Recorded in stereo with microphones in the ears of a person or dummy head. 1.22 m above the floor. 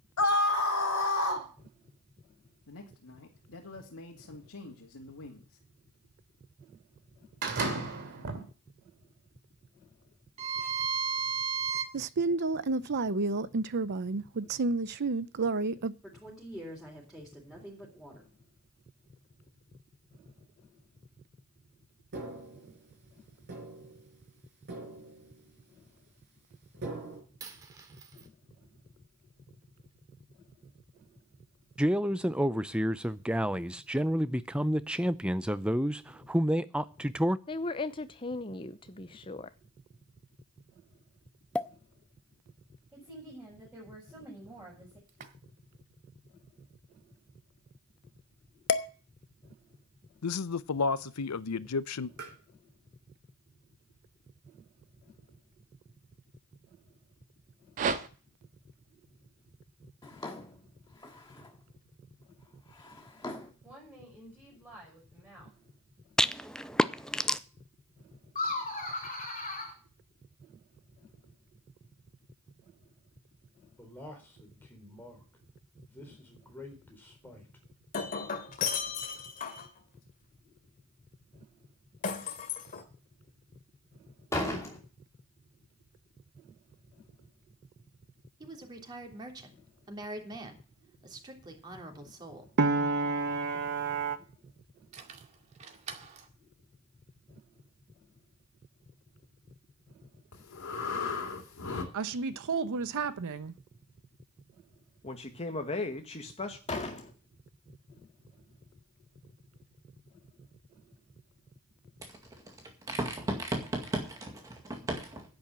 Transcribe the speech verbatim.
The next night, Daedalus made some changes in the wings. The spindle and the flywheel and turbine would sing the shrewd glory of... For twenty years I have tasted nothing but water. Jailers and overseers of galleys generally become the champions of those whom they ought to torture. They were entertaining you, to be sure. It seemed to him that there were so many more of the same. This is the philosophy of the Egyptian. Indeed lie with the mouth. Alas, said King Mark, this is a great despite. He was a retired merchant, a married man, a strictly honorable soul. I should be told what is happening. When she came of age, she special...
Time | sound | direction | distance
0.2 | a scream | 85° left | 3 m
2.7 | a man speaking | 75° left (ahead or behind) | 2 m
7.4 | a door slam | 55° right (ahead or behind) | 2.5 m
10.4 | a violin | 40° right (ahead or behind) | 1.9 m
11.9 | a woman speaking | 55° right (ahead or behind) | 0.7 m
16.0 | a woman speaking | centre (ahead or behind) | 3.5 m
22.1 | tapping | 55° right (ahead or behind) | 5 m
27.4 | a dropped coin | 20° right (ahead or behind) | 2.0 m
31.8 | a man speaking | 5° right (ahead or behind) | 0.5 m
37.5 | a woman speaking | 25° left (ahead or behind) | 0.8 m
41.5 | a pop | 5° left (ahead or behind) | 0.6 m
42.9 | a woman speaking | 10° right (ahead or behind) | 7 m
45.1 | a splash | 45° right (ahead or behind) | 1.6 m
48.7 | dishes clattering | 70° left (ahead or behind) | 1.0 m
50.2 | a man speaking | 85° left | 0.7 m
52.2 | tapping | 65° right (ahead or behind) | 4 m
57.8 | a whoosh | 45° right (ahead or behind) | 0.9 m
60.0 | a drawer | 20° left (ahead or behind) | 1.5 m
63.6 | a woman speaking | 5° right (ahead or behind) | 6 m
66.2 | a rattle | 5° left (ahead or behind) | 0.6 m
68.3 | laughter | 40° left (ahead or behind) | 5 m
73.8 | a man speaking | 10° left (ahead or behind) | 3.5 m
77.9 | breaking glass | 45° left (ahead or behind) | 2.0 m
84.3 | a door slam | 15° left (ahead or behind) | 2.5 m
88.4 | a woman speaking | 25° right (ahead or behind) | 3.5 m
92.6 | a piano | 55° right (ahead or behind) | 0.9 m
94.9 | keys jangling | 40° right (ahead or behind) | 2 m
100.3 | breathing | 80° left | 3 m
101.9 | a woman speaking | 70° right (ahead or behind) | 1.0 m
105.0 | a man speaking | 30° left (ahead or behind) | 1.9 m
106.7 | a door slam | 30° left (ahead or behind) | 2 m
112.0 | a rattle | 15° right (ahead or behind) | 2 m